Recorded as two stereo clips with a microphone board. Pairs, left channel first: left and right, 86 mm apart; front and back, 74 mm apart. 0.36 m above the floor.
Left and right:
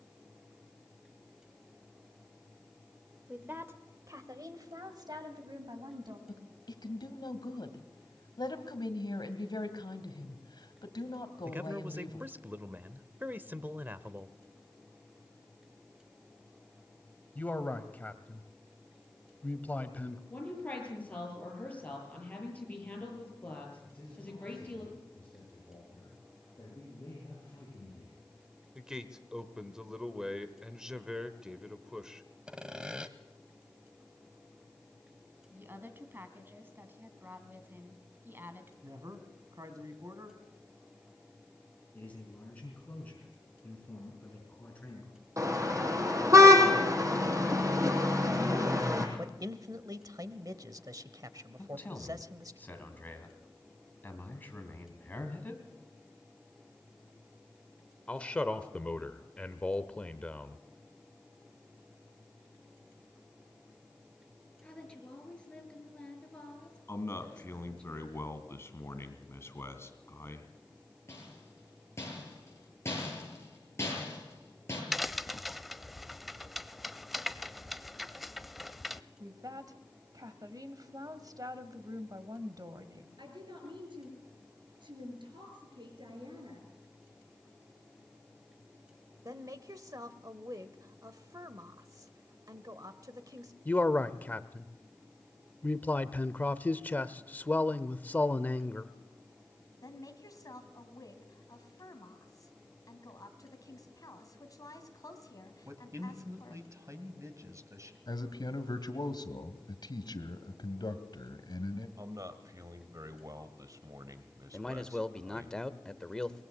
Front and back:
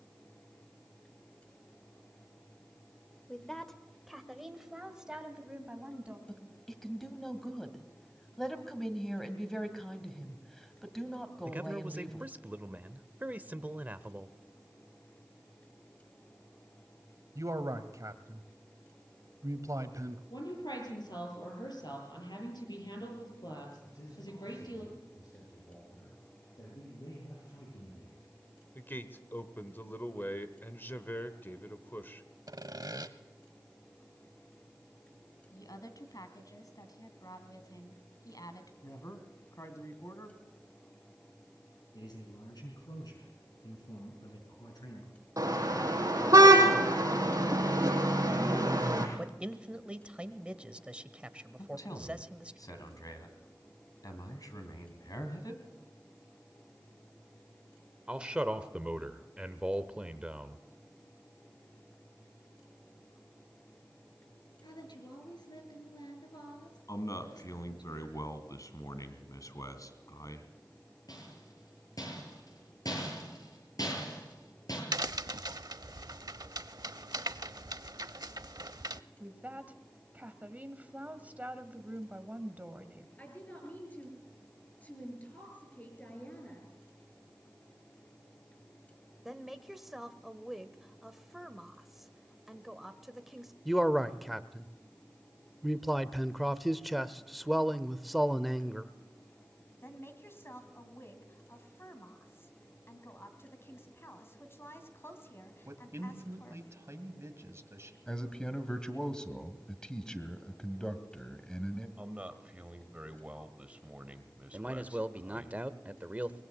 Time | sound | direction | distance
3.3 | a woman speaking | 55° right | 1.4 m
6.3 | a woman speaking | 85° left | 2.5 m
11.4 | a man speaking | 135° right | 1.0 m
17.4 | a man speaking | 155° left | 1.9 m
20.3 | a woman speaking | 20° left | 8 m
23.8 | a man speaking | 25° left | 9 m
28.8 | a man speaking | 15° right | 1.4 m
32.5 | sawing | 165° right | 1.2 m
35.5 | a woman speaking | 25° right | 2.5 m
38.8 | a man speaking | 45° right | 2.5 m
41.9 | a man speaking | 20° left | 5 m
45.4 | a car horn | 140° right | 5 m
49.2 | a man speaking | 110° right | 1.3 m
51.6 | a man speaking | 25° left | 3 m
58.1 | a man speaking | 135° left | 1.0 m
64.6 | a woman speaking | 15° left | 5 m
66.9 | a man speaking | 35° left | 2.5 m
71.1 | a rattle | 35° left | 8 m
74.9 | a crack | 175° right | 0.7 m
79.2 | a woman speaking | 115° right | 1.9 m
83.2 | a woman speaking | 70° right | 6.5 m
89.2 | a woman speaking | 95° right | 1.1 m
93.7 | a man speaking | 90° left | 0.8 m
99.8 | a woman speaking | 55° left | 3 m
105.7 | a man speaking | 135° right | 2.5 m
108.1 | a man speaking | 80° left | 2 m
112.0 | a man speaking | 115° right | 1.9 m
114.5 | a man speaking | 155° left | 1.0 m